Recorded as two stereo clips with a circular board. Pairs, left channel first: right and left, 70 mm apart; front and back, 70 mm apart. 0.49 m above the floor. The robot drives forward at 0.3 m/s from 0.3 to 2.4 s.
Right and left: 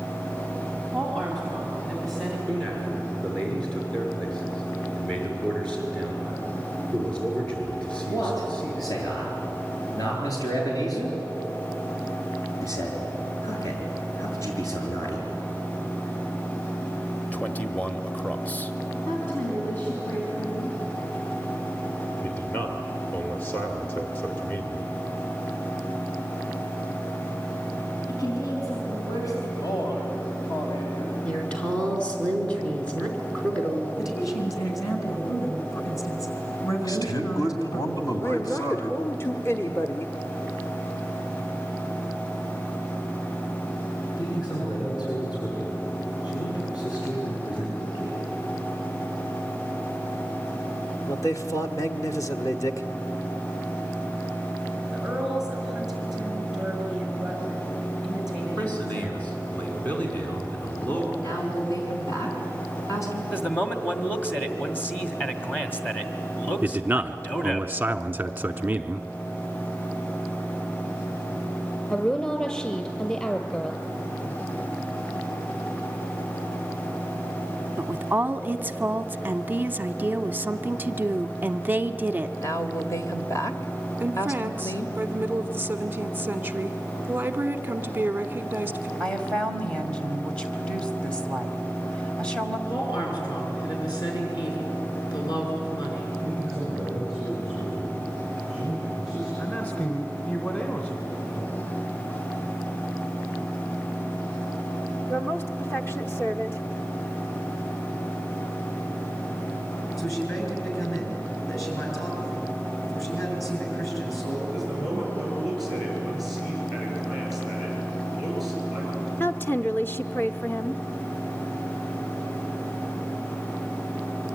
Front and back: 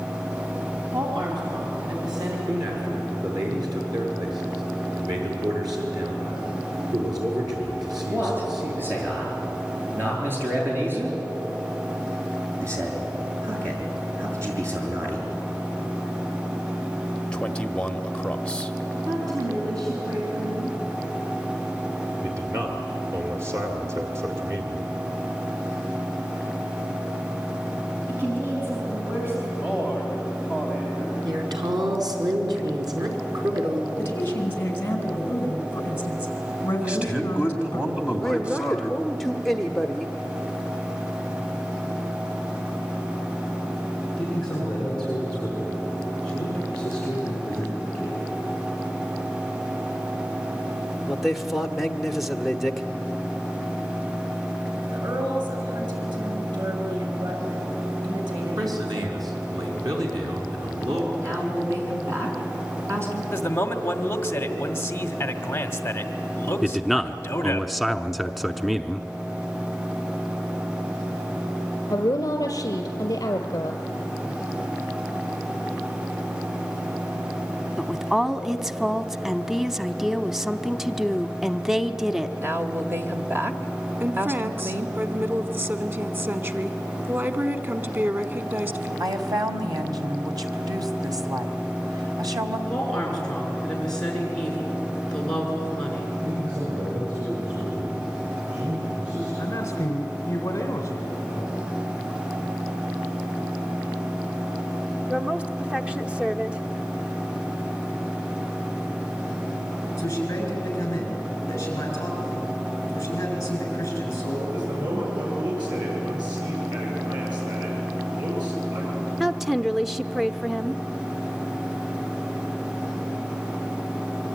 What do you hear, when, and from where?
0.9 s a woman speaking: straight behind, 3.5 m
2.5 s a man speaking: 165° right, 7 m
8.1 s a man speaking: 120° right, 9 m
12.6 s a man speaking: 135° right, 6.5 m
17.3 s a man speaking: 60° right, 1.3 m
19.1 s a woman speaking: 155° right, 4 m
22.2 s a man speaking: 145° right, 1.9 m
28.1 s a woman speaking: 125° right, 5 m
29.6 s a man speaking: 110° right, 4 m
31.2 s a woman speaking: 165° right, 5 m
34.0 s a woman speaking: 60° right, 5 m
36.8 s a man speaking: 105° right, 3 m
38.2 s a man speaking: 85° right, 1.2 m
44.2 s a man speaking: 75° right, 7 m
51.1 s a man speaking: 90° right, 1.5 m
54.9 s a woman speaking: 170° left, 6.5 m
58.6 s a man speaking: 160° right, 6 m
61.2 s a woman speaking: 130° right, 6 m
63.3 s a man speaking: 40° right, 1.7 m
66.6 s a man speaking: 95° left, 0.9 m
71.9 s a woman speaking: 20° right, 2 m
77.8 s a woman speaking: 100° left, 0.8 m
82.4 s a woman speaking: 130° right, 1.5 m
84.0 s a woman speaking: 140° left, 1.3 m
89.0 s a woman speaking: 165° right, 2 m
92.7 s a woman speaking: 80° right, 7.5 m
96.2 s a man speaking: 175° left, 7.5 m
99.4 s a man speaking: 35° right, 2.5 m
105.1 s a woman speaking: 115° right, 1.0 m
110.0 s a man speaking: 50° right, 7 m
114.5 s a man speaking: 175° left, 9 m
119.2 s a woman speaking: 95° right, 0.7 m